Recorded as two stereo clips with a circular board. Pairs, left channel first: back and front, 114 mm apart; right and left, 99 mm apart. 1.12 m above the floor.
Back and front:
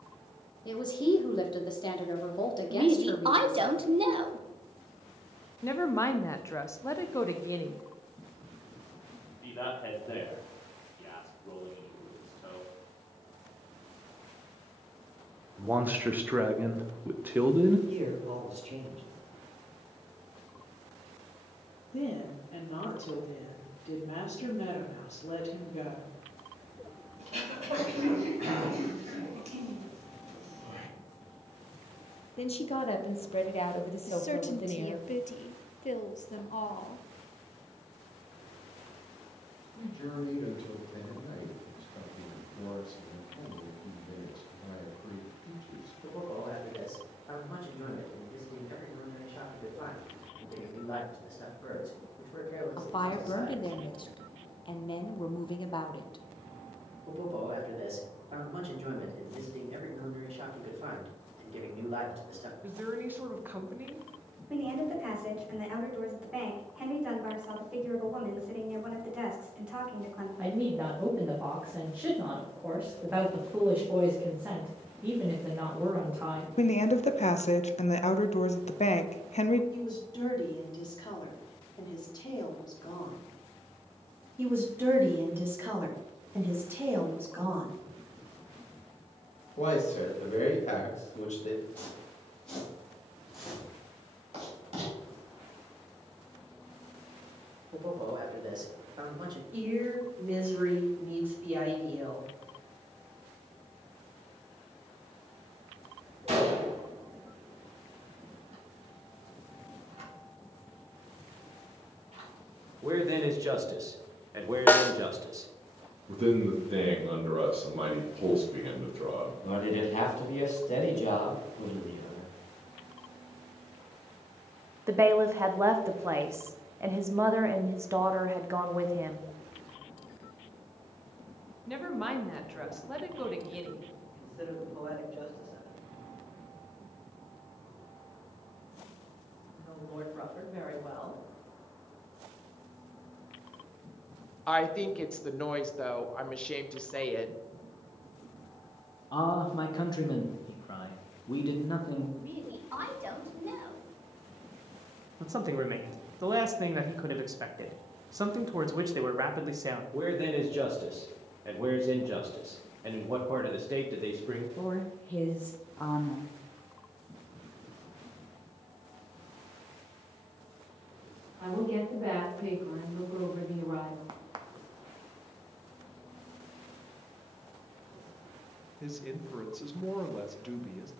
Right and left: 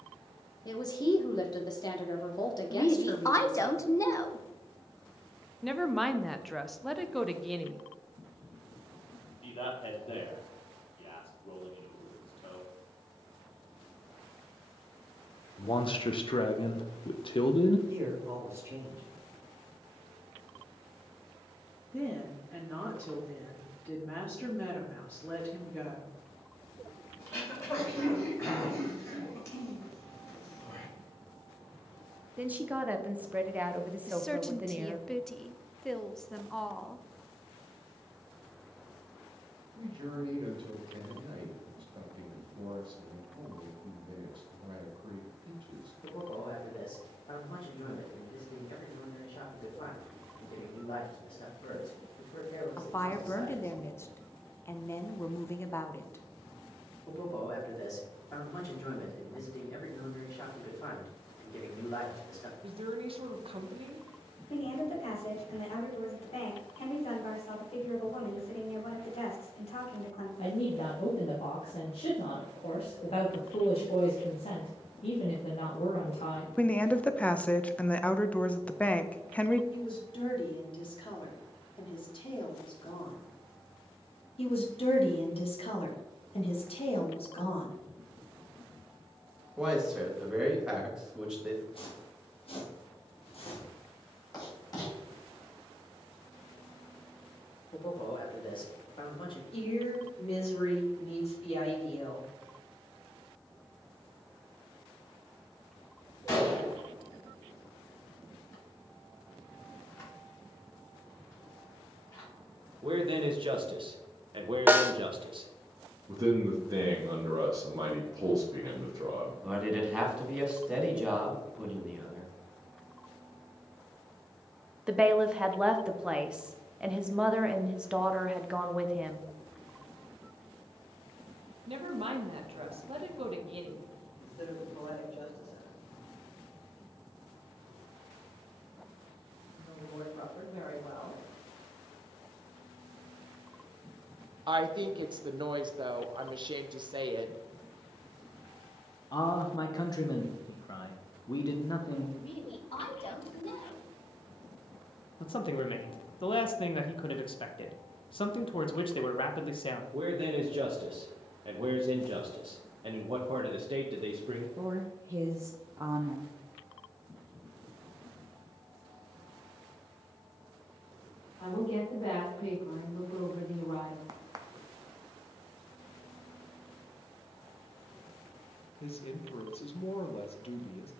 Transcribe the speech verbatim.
It was he who lifted the standard of revolt against really? her regency. I don't know. Never mind that dress. Let it go to Guinea. See that head there? He asked, rolling into his toe. Monstrous dragon with Tilden? Here, all was changed. Then, and not till then, did Master Meadowmouse let him go. Then she got up and spread it out over the sofa with an air of pity fills them all. We journeyed until ten at night, stopping in Florence and only a few minutes via pretty beaches. Before all after this, I was much enjoyment in visiting every room in the shop we could find, and getting new lights and stuffed birds, which were carelessly. A fire burned in their midst, and men were moving about it. Before after this, I was much enjoyment in visiting every room in the shop we could find, and giving new life to the stuff. Is there any sort of company? Between the end of the passage and the outer doors of the bank, Henry Dunbar saw the figure of a woman sitting near one of the desks and talking to Clement. I need not open the box, and should not, of course, without the foolish boy's consent, even if the knot were untied. Between the end of the passage and the outer doors of the bank, Henry... He was dirty and discolored, and his tail was gone. He was dirty and discolored, and his tail was gone. Why, sir, the very acts which they... Popo, after this, found a bunch of ear misery meets the ideal. Where then is justice? And where is injustice? Within the thing under us, a mighty pulse began to throb. Or did it have to be a steady job? Put in the other. The bailiff had left the place, and his mother and his daughter had gone with him. Never mind that dress. Let it go to Guinea. Consider the poetic justice of it. No, Lord Rufford, very well. I think it's the noise, though. I'm ashamed to say it. Ah, my countrymen, he cried. We did nothing. Really, I don't know. But something remained. The last thing that he could have expected. Something towards which they were rapidly sailing. Where then is justice? And where is injustice? And in what part of the state did they spring? For his honor. I will get the bath paper and look over the arrival. His inference is more or less dubious,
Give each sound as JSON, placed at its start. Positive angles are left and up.
{"t": 0.7, "sound": "a woman speaking", "azimuth_deg": -135, "distance_m": 1.2}
{"t": 2.7, "sound": "a woman speaking", "azimuth_deg": -35, "distance_m": 0.8}
{"t": 5.6, "sound": "a woman speaking", "azimuth_deg": 180, "distance_m": 0.6}
{"t": 9.4, "sound": "a man speaking", "azimuth_deg": -115, "distance_m": 2.5}
{"t": 15.6, "sound": "a man speaking", "azimuth_deg": -70, "distance_m": 0.6}
{"t": 17.9, "sound": "a man speaking", "azimuth_deg": 25, "distance_m": 1.8}
{"t": 21.9, "sound": "a woman speaking", "azimuth_deg": -165, "distance_m": 2.0}
{"t": 27.2, "sound": "throat clearing", "azimuth_deg": -25, "distance_m": 2.5}
{"t": 32.4, "sound": "a woman speaking", "azimuth_deg": 165, "distance_m": 0.8}
{"t": 34.1, "sound": "a woman speaking", "azimuth_deg": -175, "distance_m": 0.6}
{"t": 39.8, "sound": "a man speaking", "azimuth_deg": 130, "distance_m": 1.6}
{"t": 46.0, "sound": "a man speaking", "azimuth_deg": -115, "distance_m": 1.6}
{"t": 52.8, "sound": "a woman speaking", "azimuth_deg": -150, "distance_m": 0.6}
{"t": 57.1, "sound": "a man speaking", "azimuth_deg": -30, "distance_m": 3.0}
{"t": 62.6, "sound": "a woman speaking", "azimuth_deg": 75, "distance_m": 1.0}
{"t": 64.5, "sound": "a woman speaking", "azimuth_deg": -80, "distance_m": 3.0}
{"t": 70.4, "sound": "a woman speaking", "azimuth_deg": -75, "distance_m": 1.4}
{"t": 76.6, "sound": "a woman speaking", "azimuth_deg": -165, "distance_m": 0.6}
{"t": 79.7, "sound": "a woman speaking", "azimuth_deg": -125, "distance_m": 2.0}
{"t": 84.4, "sound": "a woman speaking", "azimuth_deg": -70, "distance_m": 1.8}
{"t": 89.6, "sound": "a man speaking", "azimuth_deg": 175, "distance_m": 2.5}
{"t": 91.7, "sound": "footsteps", "azimuth_deg": -105, "distance_m": 2.5}
{"t": 94.3, "sound": "writing", "azimuth_deg": -35, "distance_m": 3.0}
{"t": 97.7, "sound": "a man speaking", "azimuth_deg": -55, "distance_m": 2.5}
{"t": 99.5, "sound": "a woman speaking", "azimuth_deg": -75, "distance_m": 3.5}
{"t": 106.3, "sound": "a gunshot", "azimuth_deg": -35, "distance_m": 3.5}
{"t": 112.8, "sound": "a man speaking", "azimuth_deg": 60, "distance_m": 1.2}
{"t": 114.7, "sound": "a snare drum", "azimuth_deg": 130, "distance_m": 0.5}
{"t": 116.1, "sound": "a man speaking", "azimuth_deg": 40, "distance_m": 1.1}
{"t": 119.4, "sound": "a man speaking", "azimuth_deg": 170, "distance_m": 2.5}
{"t": 124.9, "sound": "a woman speaking", "azimuth_deg": 25, "distance_m": 0.7}
{"t": 131.7, "sound": "a woman speaking", "azimuth_deg": 85, "distance_m": 1.2}
{"t": 134.0, "sound": "a man speaking", "azimuth_deg": -75, "distance_m": 3.0}
{"t": 139.6, "sound": "a woman speaking", "azimuth_deg": -95, "distance_m": 3.0}
{"t": 144.5, "sound": "a woman speaking", "azimuth_deg": 100, "distance_m": 0.7}
{"t": 149.1, "sound": "a man speaking", "azimuth_deg": -135, "distance_m": 0.8}
{"t": 152.2, "sound": "a woman speaking", "azimuth_deg": -70, "distance_m": 1.4}
{"t": 155.2, "sound": "a man speaking", "azimuth_deg": -60, "distance_m": 0.6}
{"t": 159.9, "sound": "a man speaking", "azimuth_deg": 65, "distance_m": 0.9}
{"t": 164.6, "sound": "a woman speaking", "azimuth_deg": 115, "distance_m": 0.7}
{"t": 171.4, "sound": "a woman speaking", "azimuth_deg": -55, "distance_m": 3.0}
{"t": 174.1, "sound": "a crack", "azimuth_deg": 45, "distance_m": 0.7}
{"t": 178.8, "sound": "a man speaking", "azimuth_deg": -90, "distance_m": 0.9}